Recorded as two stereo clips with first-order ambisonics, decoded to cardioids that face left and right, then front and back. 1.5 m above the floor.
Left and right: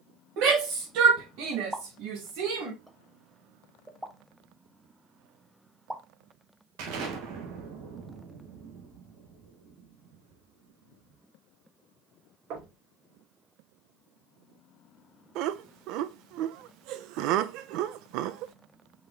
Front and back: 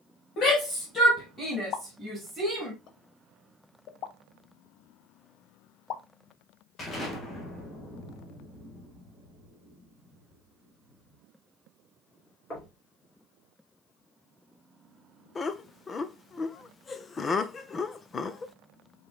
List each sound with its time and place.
0.4 s a shout: 50° right, 1.7 m; by 2.7 s 105° right, 2.5 m
1.7 s a pop: 5° right, 0.7 m
6.8 s an explosion: 70° right, 1.8 m
12.5 s knocking: 70° right, 2.5 m
15.3 s laughter: 70° right, 0.6 m